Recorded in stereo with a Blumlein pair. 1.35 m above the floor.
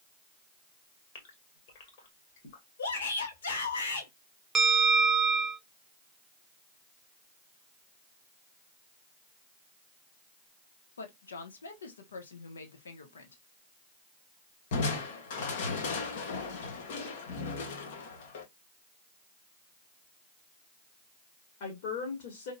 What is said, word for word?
But John Smith is the person who made the fingerprint. I burn to sit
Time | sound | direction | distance
1.1 | a gasp | 50° left | 2 m
2.8 | a shout | 65° left | 2.5 m
4.5 | a bell | 25° right | 1.1 m
11.0 | a woman speaking | 70° left | 1.5 m
14.7 | crushing | 55° left | 1.5 m
21.6 | a woman speaking | 55° left | 2 m